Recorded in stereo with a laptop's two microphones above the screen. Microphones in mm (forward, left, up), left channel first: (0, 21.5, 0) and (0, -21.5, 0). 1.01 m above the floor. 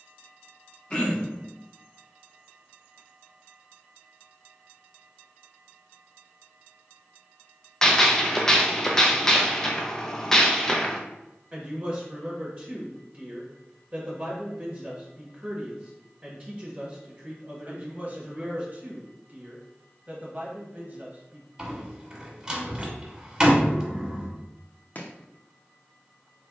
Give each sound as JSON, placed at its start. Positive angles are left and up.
{"t": 0.9, "sound": "throat clearing", "side_deg": 20, "distance_m": 0.7}
{"t": 7.8, "sound": "a gunshot", "side_deg": 15, "distance_m": 0.6}
{"t": 11.5, "sound": "a woman speaking", "side_deg": -30, "distance_m": 1.1}
{"t": 17.7, "sound": "a woman speaking", "side_deg": -35, "distance_m": 1.1}
{"t": 21.6, "sound": "a door slam", "side_deg": -15, "distance_m": 1.4}
{"t": 24.9, "sound": "chopping", "side_deg": 40, "distance_m": 0.6}